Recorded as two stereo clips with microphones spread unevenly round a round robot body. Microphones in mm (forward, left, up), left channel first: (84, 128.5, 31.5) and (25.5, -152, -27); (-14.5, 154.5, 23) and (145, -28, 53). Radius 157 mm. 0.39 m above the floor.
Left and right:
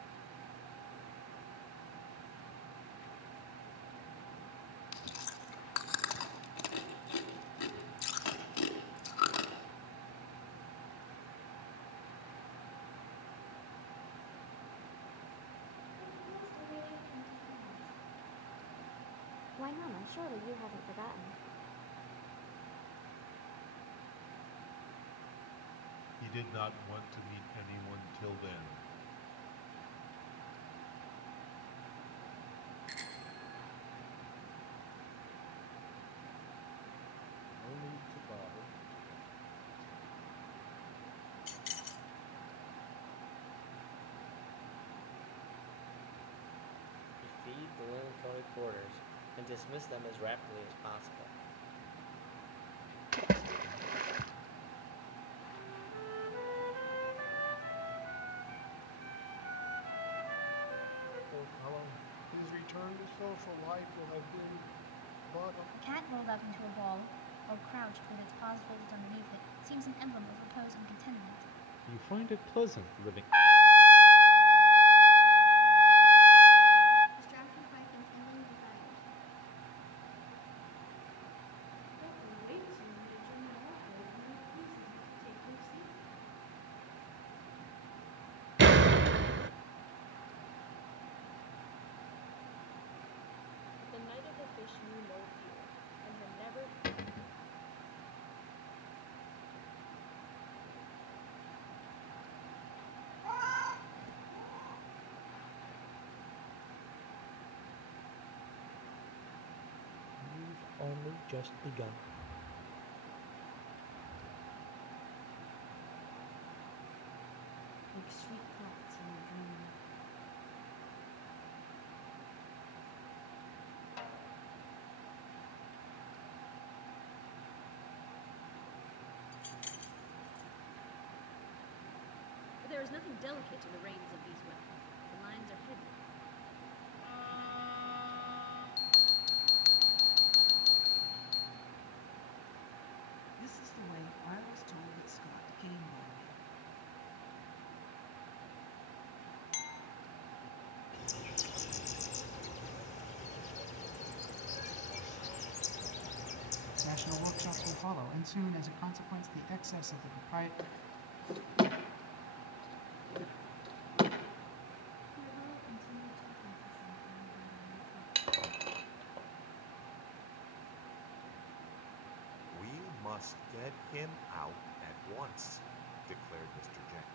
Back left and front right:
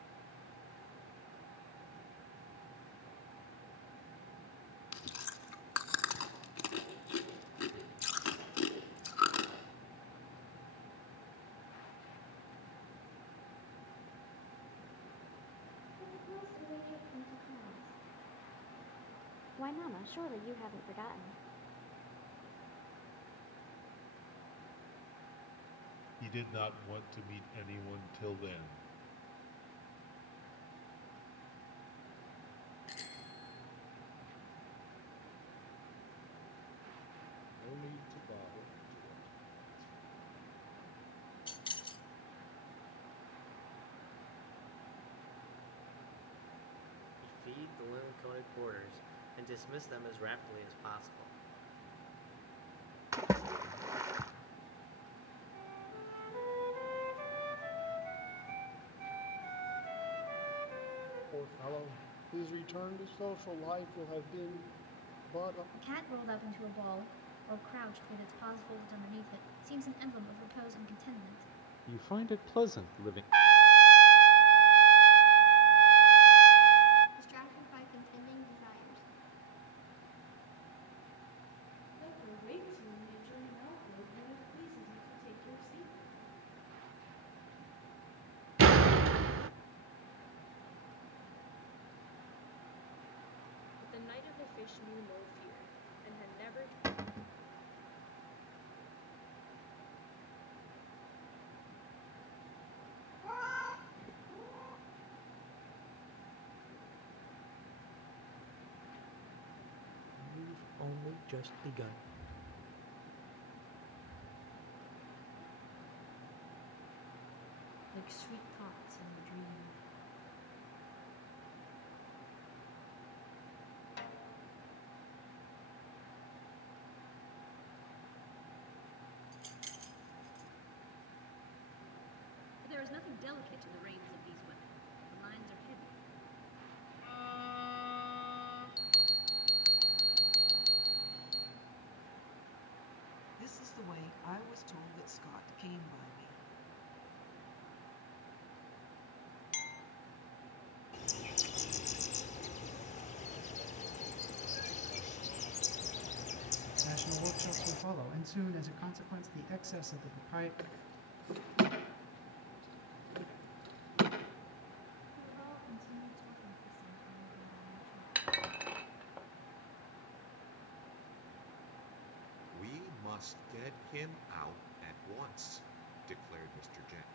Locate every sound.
4.9 s chewing: 110° left, 4.5 m
16.0 s a woman speaking: 145° right, 7.5 m
19.6 s a woman speaking: 160° right, 1.3 m
26.2 s a man speaking: 80° left, 2 m
32.9 s a bicycle bell: 160° right, 4 m
37.6 s a man speaking: 175° left, 1.8 m
41.5 s keys jangling: 65° left, 1.3 m
47.2 s a man speaking: 50° right, 1.8 m
53.1 s a splash: 130° right, 0.9 m
55.5 s a flute: 65° right, 3.5 m
61.3 s a man speaking: 65° left, 1.5 m
65.7 s a woman speaking: 90° right, 1.8 m
71.9 s a man speaking: 140° left, 0.8 m
73.3 s a trumpet: 15° right, 0.6 m
77.2 s a woman speaking: 140° left, 5.5 m
82.0 s a woman speaking: 165° right, 8.5 m
88.6 s a door slam: 80° right, 0.8 m
93.8 s a woman speaking: 160° left, 1.7 m
96.8 s a cupboard door: 30° left, 0.8 m
103.2 s a cat meowing: 135° right, 1.7 m
110.2 s a man speaking: 55° right, 1.0 m
112.1 s footsteps: 5° right, 1.2 m; by 114.7 s 40° right, 3 m
117.9 s a woman speaking: 155° left, 4.5 m
124.0 s a snare drum: 85° left, 2.5 m
129.3 s keys jangling: 10° right, 1.9 m
132.6 s a woman speaking: 15° right, 4.5 m
137.0 s a violin: 130° left, 9 m
138.8 s a bell: 80° left, 2 m
143.4 s a woman speaking: 140° left, 2.5 m
149.5 s a clink: 70° left, 2.5 m
150.9 s a bird: 150° left, 0.6 m
156.8 s a man speaking: 95° right, 2 m
160.6 s a drawer: 25° right, 4.5 m
165.1 s a woman speaking: 45° right, 4 m
168.2 s dishes clattering: 140° right, 0.5 m
172.5 s a man speaking: 45° right, 1.5 m